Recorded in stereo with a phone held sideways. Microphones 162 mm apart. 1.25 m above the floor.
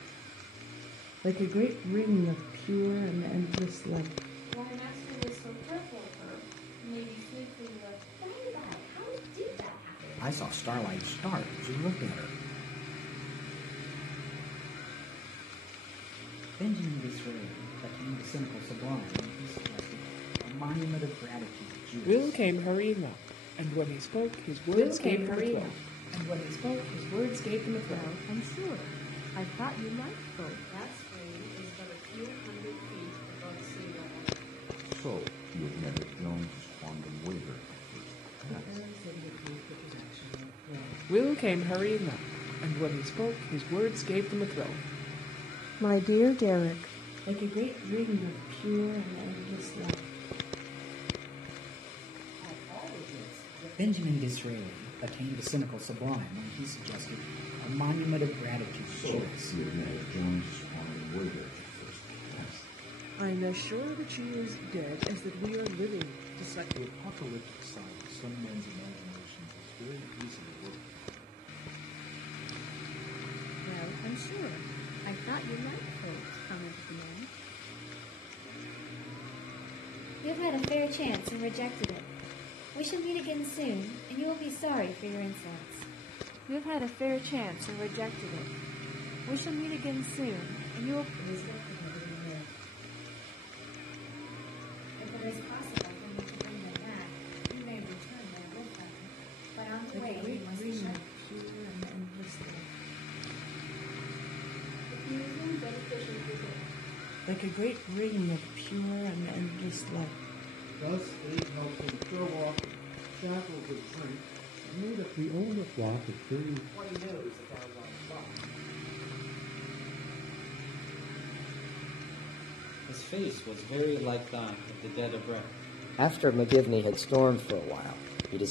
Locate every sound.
1.2 s a woman speaking: 75° right (ahead or behind), 0.8 m
4.5 s a woman speaking: 25° right (ahead or behind), 5.5 m
8.2 s a woman speaking: 90° right, 6.5 m
10.2 s a man speaking: 15° left (ahead or behind), 1.3 m
16.6 s a man speaking: 5° left (ahead or behind), 1.7 m
22.1 s a woman speaking: 45° left (ahead or behind), 0.5 m
24.7 s a woman speaking: 5° right (ahead or behind), 2.5 m
27.9 s a woman speaking: 15° left (ahead or behind), 0.8 m
30.7 s a woman speaking: 5° left (ahead or behind), 4 m
34.9 s a man speaking: 15° right (ahead or behind), 1.1 m
38.5 s a woman speaking: 85° right, 1.6 m
41.1 s a woman speaking: 5° left (ahead or behind), 0.7 m
45.8 s a woman speaking: 20° left (ahead or behind), 0.6 m
47.3 s a woman speaking: 45° right (ahead or behind), 1.4 m
52.4 s a man speaking: 20° right (ahead or behind), 3.5 m
53.8 s a man speaking: 50° right (ahead or behind), 1.3 m
58.9 s a man speaking: 55° left (ahead or behind), 3 m
63.2 s a woman speaking: 75° right (ahead or behind), 0.6 m
66.7 s a man speaking: 30° right (ahead or behind), 1.5 m
73.7 s a woman speaking: 75° left (ahead or behind), 0.8 m
80.2 s a woman speaking: 55° left (ahead or behind), 1.5 m
86.5 s a woman speaking: 10° right (ahead or behind), 0.6 m
91.2 s a woman speaking: 85° left, 6 m
95.0 s a woman speaking: 85° left, 3 m
99.9 s a woman speaking: 75° right (ahead or behind), 2.0 m
104.9 s a woman speaking: 40° left (ahead or behind), 3.5 m
107.3 s a woman speaking: 55° left (ahead or behind), 1.0 m
110.8 s a man speaking: 70° right (ahead or behind), 1.8 m
115.2 s a man speaking: 75° right (ahead or behind), 0.8 m
116.7 s a man speaking: 20° left (ahead or behind), 5.5 m
122.9 s a man speaking: 40° left (ahead or behind), 1.8 m
126.0 s a man speaking: 30° left (ahead or behind), 0.5 m